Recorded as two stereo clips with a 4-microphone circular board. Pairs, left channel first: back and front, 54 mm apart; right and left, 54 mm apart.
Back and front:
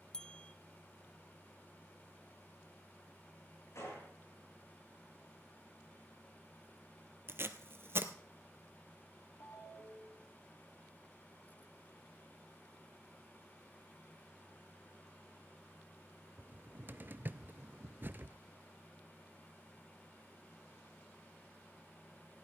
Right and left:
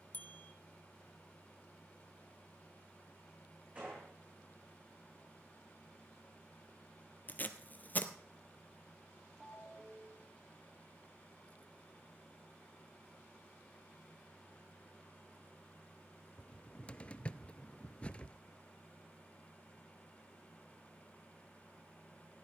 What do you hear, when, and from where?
0.1 s a bell: 115° right, 0.6 m
3.8 s a gunshot: 155° left, 9 m
7.3 s tape being pulled: 35° right, 1.0 m
9.4 s a ringtone: 175° left, 4 m
16.4 s a cupboard door: 30° right, 0.5 m